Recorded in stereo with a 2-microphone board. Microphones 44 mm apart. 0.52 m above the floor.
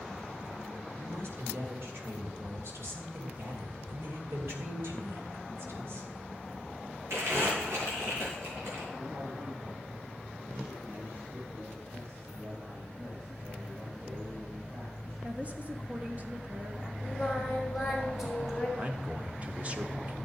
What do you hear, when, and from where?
1.0 s a woman speaking: 65° right (ahead or behind), 2.5 m
7.1 s crumpling: 80° right, 5.5 m
8.9 s a man speaking: 65° right (ahead or behind), 3.5 m
15.2 s a woman speaking: 30° right (ahead or behind), 1.3 m
17.0 s singing: 5° right (ahead or behind), 3 m
18.8 s a man speaking: 25° right (ahead or behind), 1.0 m